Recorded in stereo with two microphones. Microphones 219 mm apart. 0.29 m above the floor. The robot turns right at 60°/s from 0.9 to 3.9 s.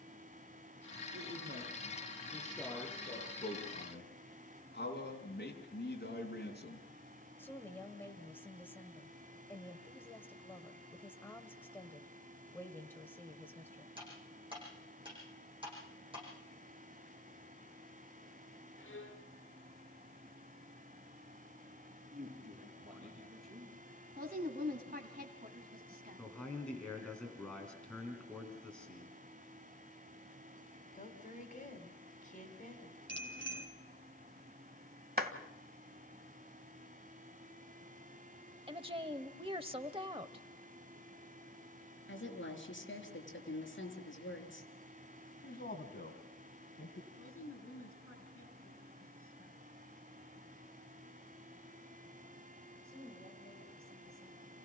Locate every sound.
1.1 s a man speaking: 85° right, 7.5 m; by 3.3 s 45° left, 7.5 m
3.4 s a man speaking: 25° left (ahead or behind), 4 m; by 6.9 s 50° left (ahead or behind), 4 m
7.4 s a woman speaking: 10° left (ahead or behind), 1.5 m
14.0 s cutlery clinking: 25° right (ahead or behind), 9 m
18.8 s a violin: 65° left (ahead or behind), 5.5 m
22.1 s a man speaking: 45° right (ahead or behind), 6 m
24.2 s a woman speaking: 45° right (ahead or behind), 1.9 m
26.2 s a man speaking: 5° left (ahead or behind), 3.5 m
30.9 s a woman speaking: 40° left (ahead or behind), 1.9 m
33.1 s a bicycle bell: 55° right (ahead or behind), 2.5 m
35.2 s a clap: 45° right (ahead or behind), 1.6 m
38.7 s a woman speaking: 25° right (ahead or behind), 0.9 m
42.1 s a woman speaking: 60° left (ahead or behind), 4 m
45.4 s a man speaking: 45° left (ahead or behind), 1.9 m
47.1 s a woman speaking: 75° left (ahead or behind), 4.5 m
52.8 s a woman speaking: 10° right (ahead or behind), 9 m